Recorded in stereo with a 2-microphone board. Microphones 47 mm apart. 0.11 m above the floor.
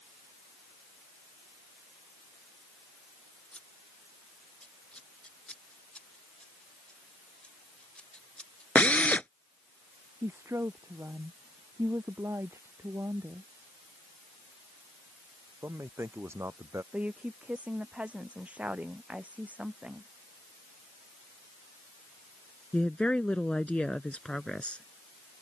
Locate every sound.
3.5 s scissors: 25° left (ahead or behind)
8.8 s a drill: 35° left (ahead or behind)
10.2 s a woman speaking: 80° right
15.6 s a man speaking: 75° right (ahead or behind)
16.9 s a woman speaking: 30° right (ahead or behind)
22.7 s a woman speaking: 25° left (ahead or behind)